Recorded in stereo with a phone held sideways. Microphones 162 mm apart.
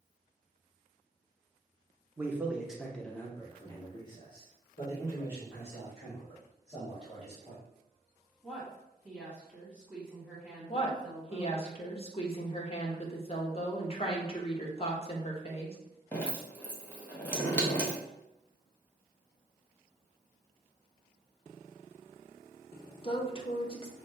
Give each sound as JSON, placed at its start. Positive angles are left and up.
{"t": 2.2, "sound": "a man speaking", "side_deg": -15, "distance_m": 0.9}
{"t": 8.4, "sound": "a woman speaking", "side_deg": 0, "distance_m": 1.7}
{"t": 10.7, "sound": "a woman speaking", "side_deg": 35, "distance_m": 1.1}
{"t": 16.1, "sound": "dripping", "side_deg": 10, "distance_m": 1.1}
{"t": 23.0, "sound": "a woman speaking", "side_deg": 35, "distance_m": 0.9}